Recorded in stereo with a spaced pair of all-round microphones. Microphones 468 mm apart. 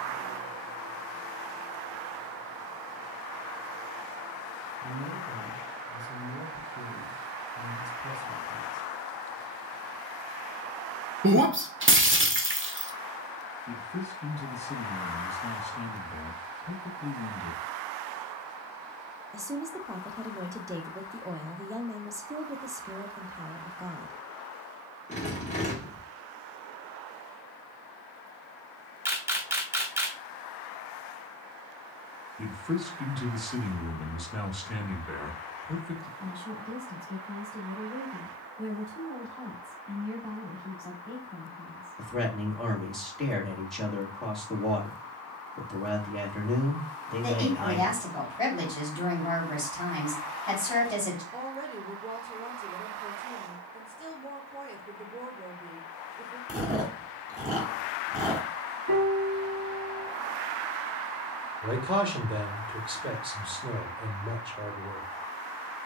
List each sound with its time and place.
4.8 s a man speaking: 25° right (ahead or behind), 2.5 m
11.2 s breaking glass: 30° right (ahead or behind), 0.6 m
13.7 s a man speaking: 15° left (ahead or behind), 0.9 m
19.3 s a woman speaking: 5° right (ahead or behind), 0.7 m
25.1 s a rattle: 15° left (ahead or behind), 1.1 m
29.1 s a camera shutter: 5° right (ahead or behind), 0.8 m
32.4 s a man speaking: centre (ahead or behind), 1.1 m
36.2 s a woman speaking: 10° left (ahead or behind), 2 m
42.0 s a man speaking: centre (ahead or behind), 1.5 m
47.2 s a woman speaking: 10° left (ahead or behind), 3 m
51.3 s a woman speaking: 10° right (ahead or behind), 1.6 m
56.5 s chewing: 15° right (ahead or behind), 1.3 m
58.9 s a piano: 25° right (ahead or behind), 2 m
61.6 s a man speaking: 10° right (ahead or behind), 1.3 m